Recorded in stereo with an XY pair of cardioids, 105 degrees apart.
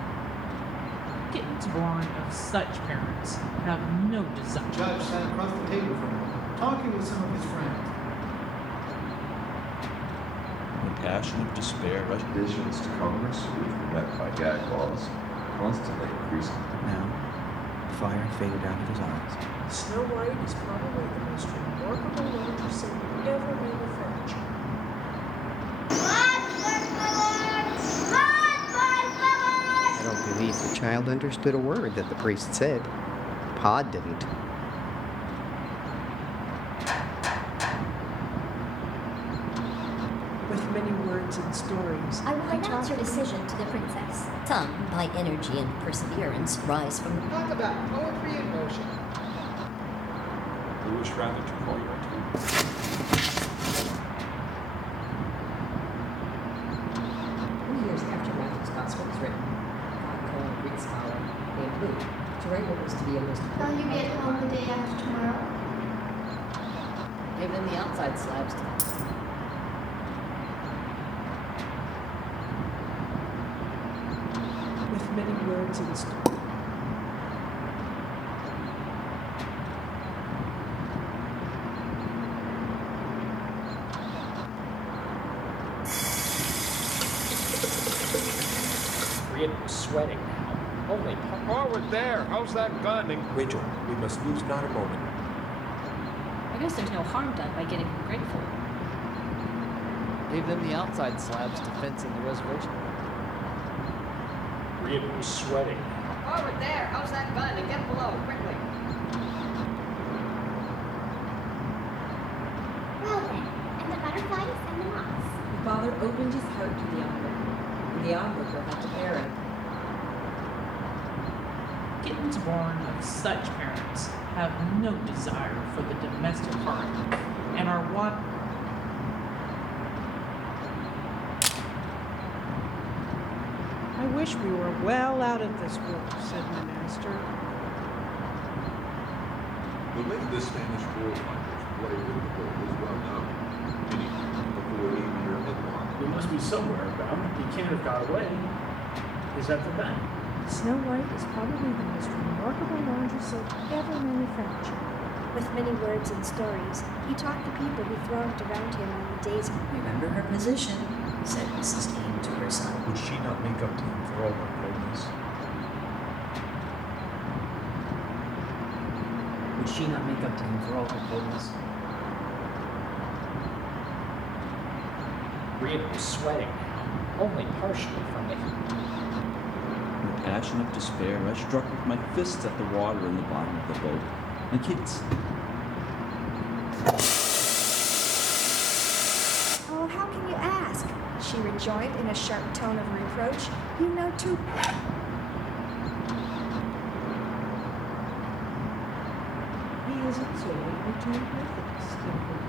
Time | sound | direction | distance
1.3 | a woman speaking | 35° right | 0.8 m
4.7 | a man speaking | 70° right | 4.5 m
10.8 | a man speaking | 70° left | 1.1 m
12.3 | a man speaking | 40° right | 2 m
16.7 | a man speaking | 45° right | 1.6 m
19.7 | a woman speaking | 60° right | 4 m
25.9 | a shout | 35° left | 0.8 m
30.0 | a man speaking | 20° left | 0.6 m
36.9 | a gunshot | 30° left | 1.1 m
40.5 | a woman speaking | 25° right | 1.7 m
42.2 | a woman speaking | 40° right | 1.7 m
44.5 | a woman speaking | 60° left | 1.1 m
47.3 | a woman speaking | 70° right | 4.5 m
50.8 | a man speaking | 70° right | 1.3 m
52.3 | scissors | 15° right | 1.3 m
57.7 | a man speaking | 60° right | 2 m
63.6 | a woman speaking | 70° right | 4.5 m
67.4 | a man speaking | 50° right | 2.5 m
68.8 | a dropped coin | 45° right | 2.5 m
74.9 | a woman speaking | 55° right | 1.5 m
76.2 | a pop | 5° right | 0.9 m
85.8 | a running tap | 35° right | 1.7 m
89.3 | a man speaking | 20° right | 1.8 m
91.5 | a woman speaking | 60° right | 0.8 m
93.3 | a man speaking | 5° right | 1.3 m
96.5 | a woman speaking | 35° right | 2.0 m
100.3 | a man speaking | 20° right | 0.5 m
104.8 | a man speaking | 70° right | 3 m
106.2 | a woman speaking | 70° right | 3 m
113.0 | a woman speaking | 30° right | 2.5 m
115.5 | a woman speaking | 50° right | 2 m
122.0 | a woman speaking | 55° right | 2 m
127.1 | a door slam | 50° right | 2 m
131.4 | a camera shutter | 5° left | 0.8 m
134.0 | a woman speaking | 5° right | 0.8 m
139.9 | a man speaking | 25° right | 1.7 m
146.0 | a man speaking | 70° right | 3.5 m
150.4 | a woman speaking | straight ahead | 0.7 m
155.3 | a woman speaking | 20° right | 1.5 m
159.7 | a man speaking | 55° right | 3 m
162.9 | a man speaking | 10° right | 1.6 m
169.6 | a man speaking | 35° right | 1.3 m
175.6 | a man speaking | 55° right | 2.0 m
180.0 | a man speaking | 40° left | 0.6 m
185.1 | a thud | 40° right | 3 m
187.0 | boiling | 65° left | 0.8 m
189.7 | a woman speaking | 65° right | 1.3 m
194.5 | a zipper | 10° right | 1.8 m
199.8 | a woman speaking | 60° right | 1.9 m